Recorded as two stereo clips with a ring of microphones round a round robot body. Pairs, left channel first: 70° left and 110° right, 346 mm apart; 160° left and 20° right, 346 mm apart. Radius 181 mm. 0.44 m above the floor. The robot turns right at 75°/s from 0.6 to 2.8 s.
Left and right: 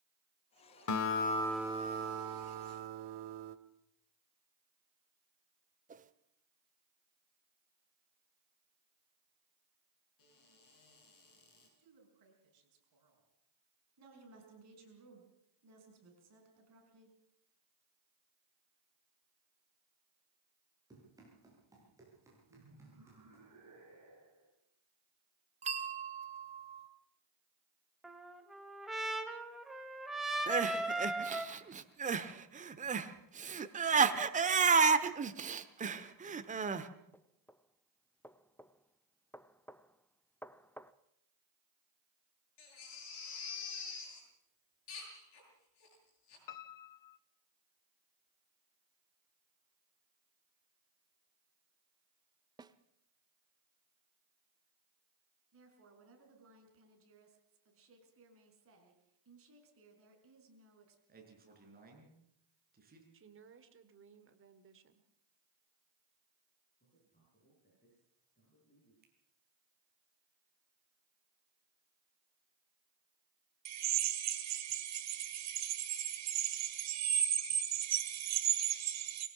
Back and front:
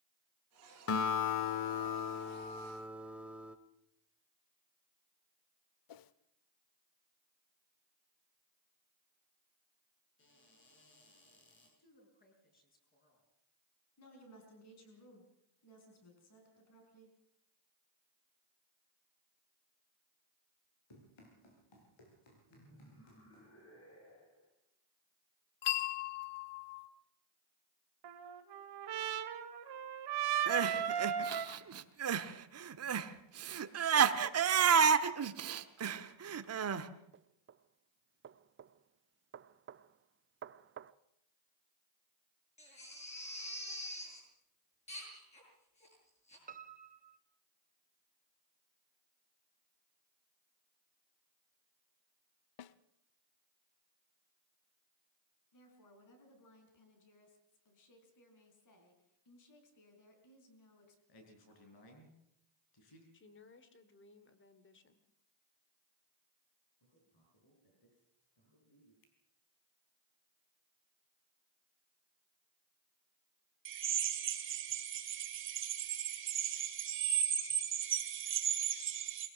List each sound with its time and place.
0.9 s a guitar: 105° left, 1.0 m; by 3.6 s 110° right, 1.0 m
5.9 s a whoosh: straight behind, 0.7 m
10.2 s a cupboard door: 100° left, 7 m
11.8 s a woman speaking: 135° right, 6.5 m
14.0 s a woman speaking: 160° right, 6 m
20.9 s running footsteps: 170° left, 8.5 m; by 23.4 s 165° left, 10.5 m
22.5 s laughter: 150° right, 5.5 m
25.6 s a bell: 175° left, 0.8 m
28.0 s a trumpet: 25° right, 1.7 m
30.5 s crying: 50° right, 1.1 m
37.1 s knocking: 10° right, 0.5 m
42.6 s a baby crying: 85° left, 7 m
46.5 s a piano: 45° left, 0.9 m
52.6 s a snare drum: 170° left, 0.7 m
55.5 s a woman speaking: 165° right, 4.5 m
61.1 s a man speaking: straight behind, 5.5 m
63.1 s a woman speaking: 155° right, 1.8 m
66.8 s a man speaking: 135° left, 8.5 m
69.0 s a finger snap: 175° right, 3.5 m
73.7 s a drill: 75° right, 2 m